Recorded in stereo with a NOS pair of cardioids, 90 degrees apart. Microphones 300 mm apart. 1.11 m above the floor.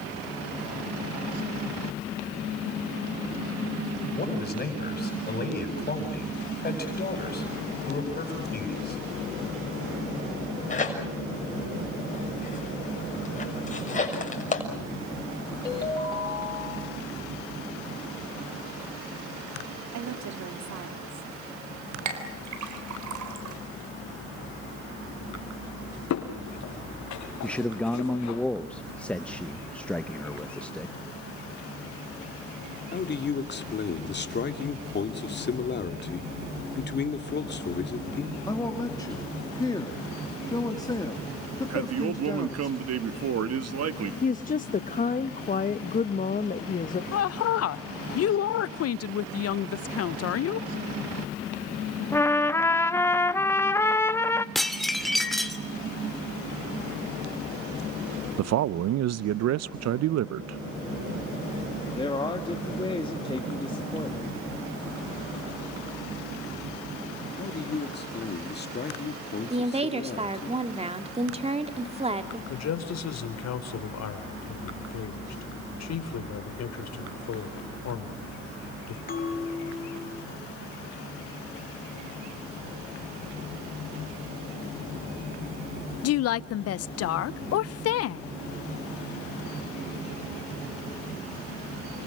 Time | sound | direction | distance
4.1 | a man speaking | 30° left | 8 m
10.7 | tearing paper | 25° left | 6.5 m
15.7 | a ringtone | 15° left | 9 m
19.9 | a woman speaking | 65° right | 2 m
22.1 | a clink | 70° right | 4 m
26.1 | footsteps | 70° left | 4 m
27.4 | a man speaking | 5° left | 0.9 m
32.9 | a man speaking | 35° left | 2.5 m
38.5 | a man speaking | 15° left | 2.5 m
41.7 | a man speaking | 55° right | 1.4 m
44.2 | a woman speaking | 25° left | 1.0 m
47.1 | a woman speaking | 55° left | 0.7 m
52.1 | a trumpet | 10° left | 0.8 m
54.5 | dishes clattering | straight ahead | 2.5 m
58.4 | a man speaking | 60° right | 0.5 m
61.9 | a man speaking | 15° left | 1.9 m
67.4 | a man speaking | 35° left | 1.7 m
69.5 | a woman speaking | 20° right | 2 m
72.5 | a man speaking | 60° left | 4.5 m
79.1 | a bell | 30° left | 5 m
86.0 | a woman speaking | 55° left | 0.5 m